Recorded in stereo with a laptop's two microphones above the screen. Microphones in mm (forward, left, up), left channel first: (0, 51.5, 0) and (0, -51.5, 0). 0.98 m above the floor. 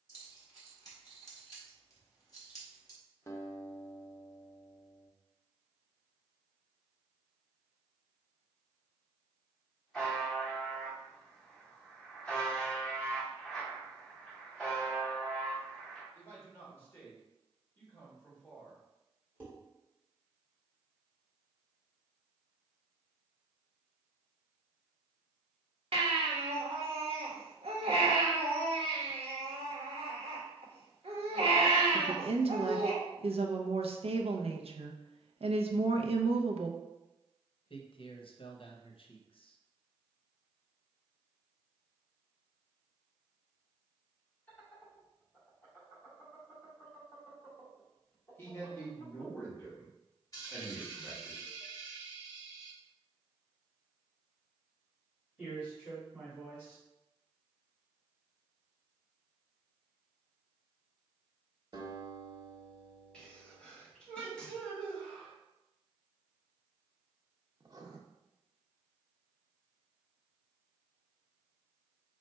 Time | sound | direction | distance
0.1 | keys jangling | 35° left (ahead or behind) | 1.1 m
3.3 | a guitar | 30° left (ahead or behind) | 0.6 m
9.9 | a buzzer | 5° left (ahead or behind) | 1.7 m
16.1 | a man speaking | 20° left (ahead or behind) | 1.6 m
19.4 | dishes clattering | 20° right (ahead or behind) | 1.5 m
25.9 | a baby crying | 70° right (ahead or behind) | 1.1 m
31.9 | a woman speaking | 70° right (ahead or behind) | 0.6 m
37.7 | a man speaking | 60° left (ahead or behind) | 0.8 m
44.5 | laughter | 20° left (ahead or behind) | 2 m
48.4 | a man speaking | 25° left (ahead or behind) | 1.3 m
50.3 | a dropped coin | 35° left (ahead or behind) | 1.9 m
55.4 | a man speaking | 5° right (ahead or behind) | 2 m
61.7 | a guitar | 45° right (ahead or behind) | 1.1 m
63.1 | a sneeze | 10° left (ahead or behind) | 1.3 m
67.6 | writing | 35° right (ahead or behind) | 0.7 m